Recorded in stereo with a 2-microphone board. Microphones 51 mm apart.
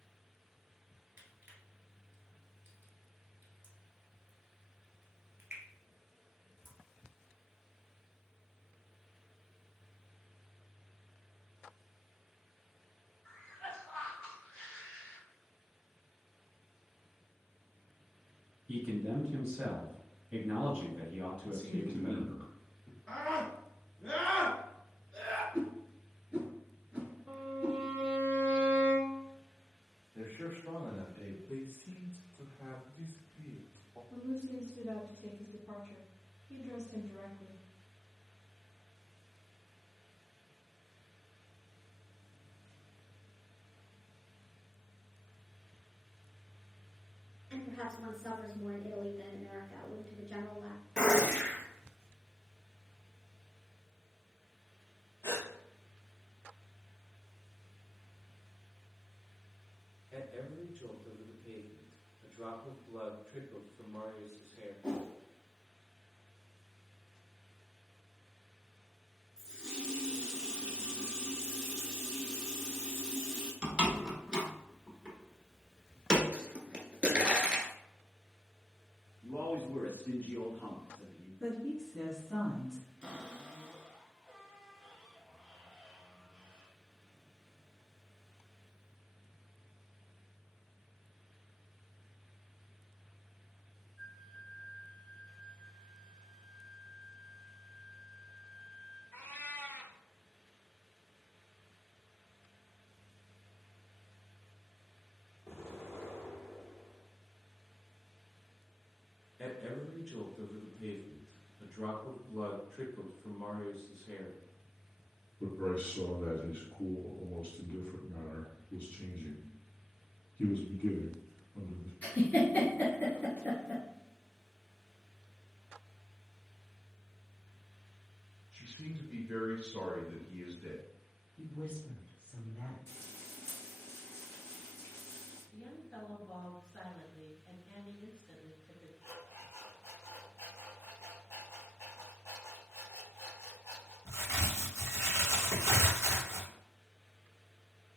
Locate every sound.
1.2 s crushing: 50° right (ahead or behind), 1.0 m
13.2 s a cough: 15° left (ahead or behind), 1.5 m
18.7 s a man speaking: 15° right (ahead or behind), 1.2 m
21.4 s a man speaking: 30° left (ahead or behind), 1.2 m
23.1 s a scream: 15° left (ahead or behind), 1.1 m
25.5 s a whoosh: 25° right (ahead or behind), 1.4 m
27.3 s a violin: 25° right (ahead or behind), 0.7 m
30.1 s a man speaking: 40° left (ahead or behind), 1.8 m
31.5 s a man speaking: 50° left (ahead or behind), 1.7 m
34.1 s a woman speaking: 15° left (ahead or behind), 1.4 m
47.5 s a woman speaking: 10° left (ahead or behind), 1.1 m
51.0 s a gunshot: 20° left (ahead or behind), 1.3 m
55.2 s a gasp: 60° left (ahead or behind), 0.8 m
60.1 s a man speaking: 5° right (ahead or behind), 1.5 m
64.8 s a whoosh: 10° left (ahead or behind), 0.9 m
69.4 s a running tap: 15° right (ahead or behind), 0.9 m
73.6 s a door slam: 15° right (ahead or behind), 0.8 m
76.3 s a pop: 25° right (ahead or behind), 0.6 m
79.2 s a man speaking: 30° left (ahead or behind), 1.3 m
81.4 s a woman speaking: 5° left (ahead or behind), 1.5 m
83.0 s a cupboard door: 15° right (ahead or behind), 1.4 m
94.0 s a flute: 20° left (ahead or behind), 0.7 m
99.1 s a cat meowing: 45° left (ahead or behind), 0.9 m
105.5 s an explosion: 65° left (ahead or behind), 1.7 m
109.4 s a man speaking: 5° left (ahead or behind), 1.1 m
115.4 s a man speaking: 25° left (ahead or behind), 1.6 m
122.0 s a giggle: 35° left (ahead or behind), 1.6 m
128.5 s a man speaking: 20° right (ahead or behind), 1.4 m
131.4 s a woman speaking: 25° left (ahead or behind), 1.6 m
132.9 s frying: 55° left (ahead or behind), 1.3 m
135.5 s a woman speaking: 15° left (ahead or behind), 1.2 m
139.0 s an alarm clock: 70° left (ahead or behind), 1.8 m
144.1 s a crack: 75° left (ahead or behind), 1.3 m